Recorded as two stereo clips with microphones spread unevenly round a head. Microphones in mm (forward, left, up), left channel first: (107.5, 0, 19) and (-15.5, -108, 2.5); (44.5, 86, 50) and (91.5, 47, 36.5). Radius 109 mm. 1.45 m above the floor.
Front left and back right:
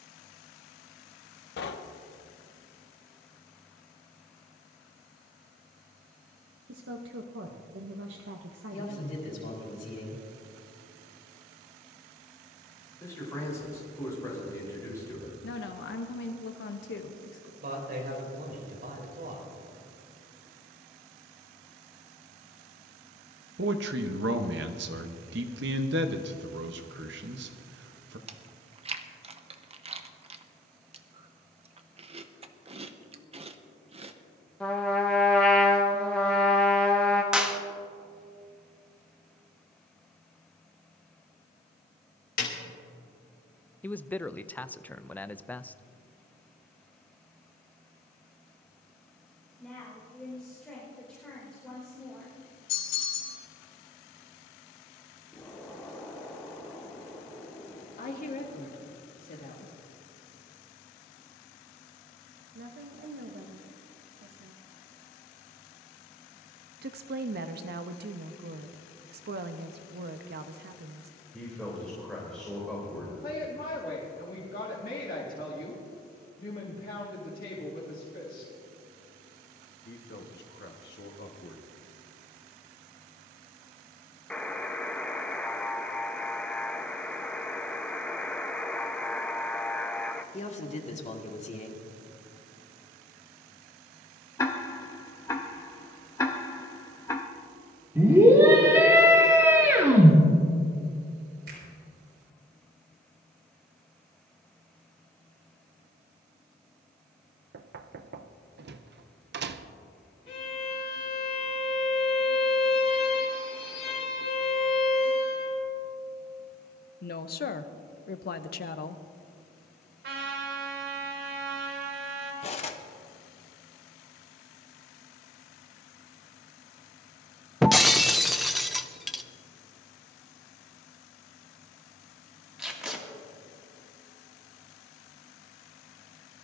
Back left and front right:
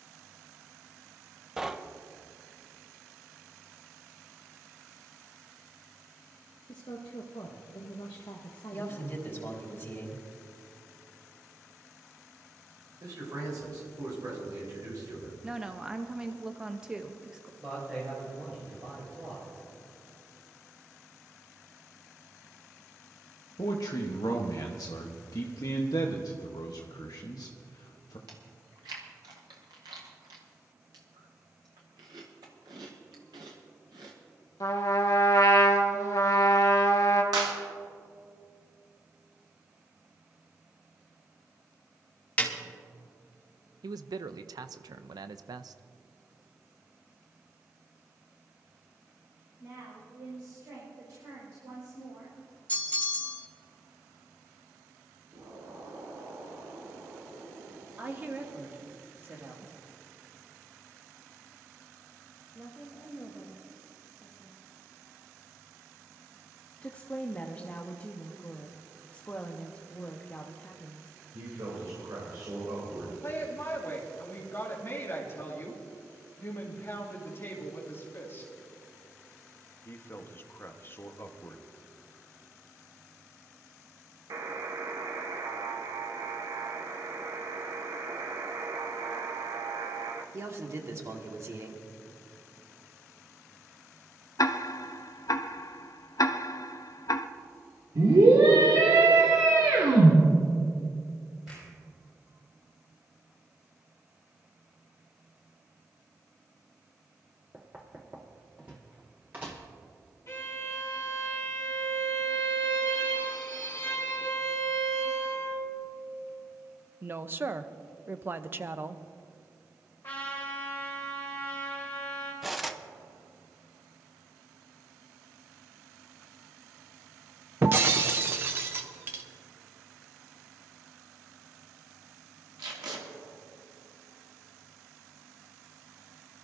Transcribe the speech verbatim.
He spoke to a porter, then he rushed back excited. He often did this while he was eating. Mister Francis, who was presently introduced to her. No, no, I'm coming to look on too. But they have a morning to five o'clock. Poetry and romance are deeply indebted to the Rosicrucians. For He was bitterly taciturn when at his best. Now Grim's strength returns once more. I hear Edward, said Alice. Nothing and nobody, I said. To explain matters now would do no good, spoiling his word-gathered happiness. He felt his craft soar upward. Play it my way, and we've got it made, I tell you. Newman pounded the table with his fist. He felt his craft soar upward. He often did this while he was eating. No, sir, replied the chattel.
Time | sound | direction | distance
1.6 | knocking | 45° left | 0.8 m
6.7 | a woman speaking | 170° right | 0.7 m
8.7 | a man speaking | 80° left | 4.5 m
13.0 | a man speaking | 30° right | 4 m
15.4 | a woman speaking | 35° left | 0.8 m
17.6 | a man speaking | 115° right | 3 m
23.6 | a man speaking | 170° right | 0.8 m
28.3 | chewing | 85° right | 0.9 m
34.6 | a trumpet | 125° left | 1.0 m
37.3 | a clap | 50° right | 1.5 m
42.4 | a snare drum | 85° left | 1.7 m
43.8 | a man speaking | 40° right | 0.5 m
49.6 | a woman speaking | 45° right | 4.5 m
52.7 | a bell | 75° left | 3.5 m
55.3 | an explosion | 40° right | 3 m
58.0 | a woman speaking | 15° left | 2.5 m
62.5 | a woman speaking | 125° right | 1.0 m
66.8 | a woman speaking | 140° right | 0.8 m
71.3 | a man speaking | 45° right | 3.5 m
73.2 | a woman speaking | 95° left | 2.5 m
79.8 | a man speaking | 90° left | 1.2 m
84.3 | a buzzer | 35° right | 0.8 m
90.3 | a man speaking | 5° right | 1.8 m
94.4 | ticking | 120° left | 0.6 m
98.0 | a scream | 65° right | 2 m
101.5 | a finger snap | 120° right | 5.5 m
107.5 | knocking | 125° right | 0.6 m
110.3 | a violin | 105° left | 3 m
117.0 | a woman speaking | 15° left | 0.8 m
120.0 | a trumpet | 145° right | 4 m
122.4 | cutlery clinking | 60° left | 0.7 m
127.6 | breaking glass | 35° right | 0.5 m
132.6 | tape being pulled | 50° right | 2 m